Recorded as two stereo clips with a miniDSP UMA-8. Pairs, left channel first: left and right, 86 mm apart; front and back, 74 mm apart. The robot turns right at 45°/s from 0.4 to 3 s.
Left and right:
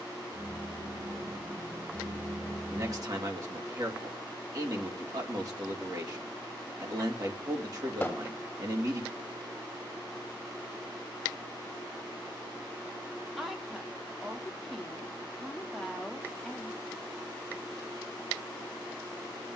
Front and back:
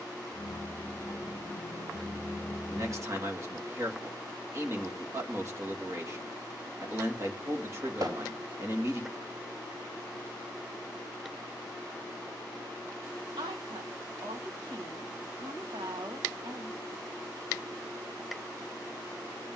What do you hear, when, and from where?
2.7 s a man speaking: 145° right, 2.5 m; by 9.0 s 130° right, 2.5 m
8.0 s hammering: 160° left, 2.5 m
13.4 s a woman speaking: 175° right, 1.8 m